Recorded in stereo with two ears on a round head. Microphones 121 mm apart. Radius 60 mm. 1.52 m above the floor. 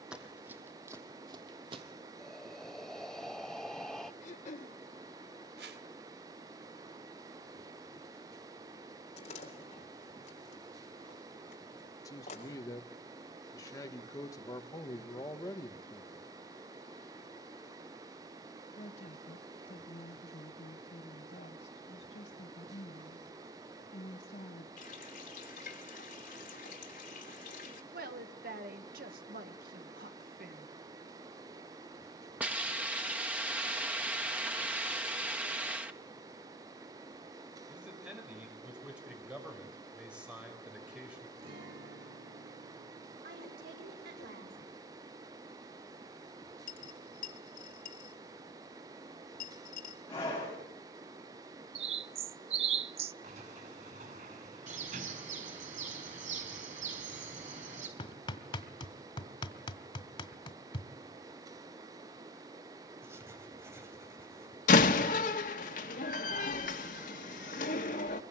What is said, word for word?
Seems to me that the shaggy coats of our ponies were already in fever. Well, Jacob, because the man was not being fed in the best, was just thinking anyway. And then silent. Well, if that ain't just like you, Huck Finn. Is an entity with which a government may sign an occasional. I have taken it at last.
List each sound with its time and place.
0.1 s running footsteps: 5° right (ahead or behind), 3 m; by 1.8 s 40° right (ahead or behind), 2.5 m
2.2 s breathing: 5° left (ahead or behind), 0.6 m
4.2 s throat clearing: 55° left (ahead or behind), 1.2 m
5.6 s a whoosh: 85° right, 1.6 m
9.2 s a door slam: 55° left (ahead or behind), 3.5 m
12.1 s a man speaking: 25° left (ahead or behind), 1.8 m
18.8 s a woman speaking: 55° left (ahead or behind), 1.8 m
24.8 s a running tap: 70° left (ahead or behind), 3 m
27.9 s a woman speaking: 75° right (ahead or behind), 2.0 m
32.4 s a hiss: 10° right (ahead or behind), 1.0 m
37.7 s a man speaking: 10° right (ahead or behind), 6 m
41.4 s a guitar: 80° right, 8 m
43.2 s a woman speaking: 90° right, 6 m
46.7 s a dropped coin: 70° left (ahead or behind), 2.5 m
50.1 s a scream: 20° left (ahead or behind), 9 m
51.8 s a bird: 45° right (ahead or behind), 0.5 m
53.2 s a sliding door: 60° right (ahead or behind), 5 m
54.7 s a bird: 60° right (ahead or behind), 5 m
58.0 s hammering: 35° left (ahead or behind), 1.7 m
63.0 s writing: 20° right (ahead or behind), 3.5 m
64.7 s a door slam: 65° left (ahead or behind), 1.3 m